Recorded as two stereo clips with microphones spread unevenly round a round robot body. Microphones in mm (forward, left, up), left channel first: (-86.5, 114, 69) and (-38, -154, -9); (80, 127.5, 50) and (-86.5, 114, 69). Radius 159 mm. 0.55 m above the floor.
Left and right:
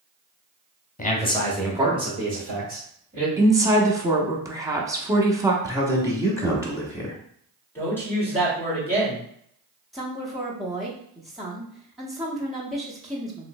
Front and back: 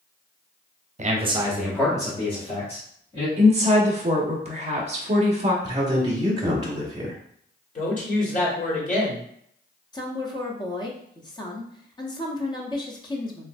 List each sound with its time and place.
1.0 s a man speaking: 165° left, 1.0 m; by 3.3 s 35° right, 2 m
3.4 s a woman speaking: 135° right, 0.8 m
5.6 s a man speaking: 120° right, 1.0 m
7.8 s a woman speaking: 5° left, 1.8 m
9.9 s a woman speaking: 15° right, 0.7 m